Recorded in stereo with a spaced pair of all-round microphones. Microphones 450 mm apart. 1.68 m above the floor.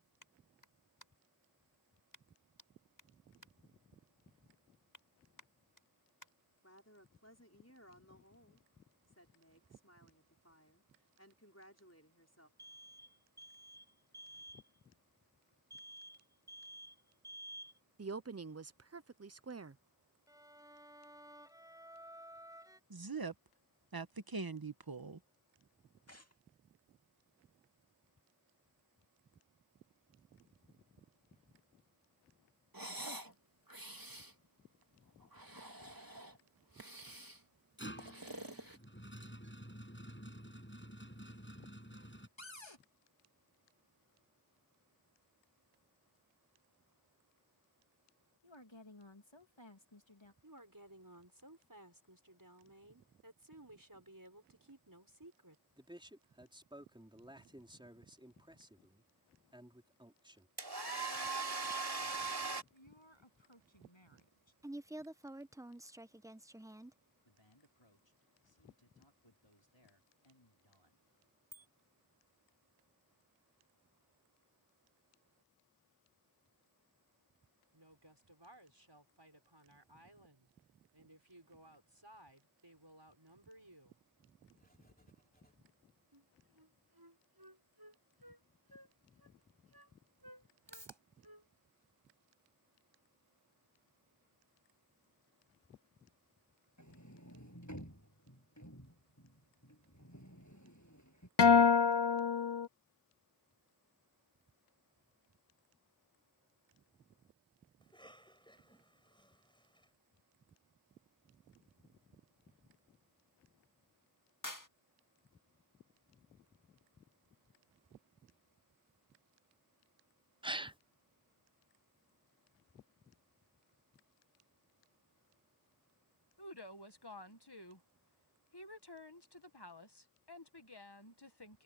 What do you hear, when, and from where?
0.2 s a clap: 45° left (ahead or behind)
6.6 s a woman speaking: 35° left (ahead or behind)
12.6 s an alarm: 5° right (ahead or behind)
18.0 s a woman speaking: 35° right (ahead or behind)
20.3 s a violin: 5° right (ahead or behind)
22.9 s a woman speaking: 50° right (ahead or behind)
26.1 s tearing paper: 35° left (ahead or behind)
32.7 s breathing: 50° right (ahead or behind)
37.8 s a rattle: 25° left (ahead or behind)
42.4 s a cupboard door: 80° left
48.4 s a woman speaking: 75° left (ahead or behind)
50.4 s a woman speaking: 45° right (ahead or behind)
55.8 s a man speaking: 10° right (ahead or behind)
60.6 s a hair dryer: 55° right (ahead or behind)
62.7 s a woman speaking: 80° left
64.6 s a woman speaking: 5° right (ahead or behind)
67.2 s a man speaking: 70° left (ahead or behind)
71.5 s a bicycle bell: 35° right (ahead or behind)
77.7 s a woman speaking: 65° right (ahead or behind)
84.6 s writing: 20° left (ahead or behind)
86.1 s a flute: 50° right (ahead or behind)
90.7 s a pop: 70° right (ahead or behind)
96.8 s a sliding door: 40° left (ahead or behind)
101.4 s a guitar: 65° left (ahead or behind)
107.8 s a cough: 10° left (ahead or behind)
114.4 s a clap: 45° left (ahead or behind)
120.4 s a gasp: 10° right (ahead or behind)
126.4 s a woman speaking: 60° left (ahead or behind)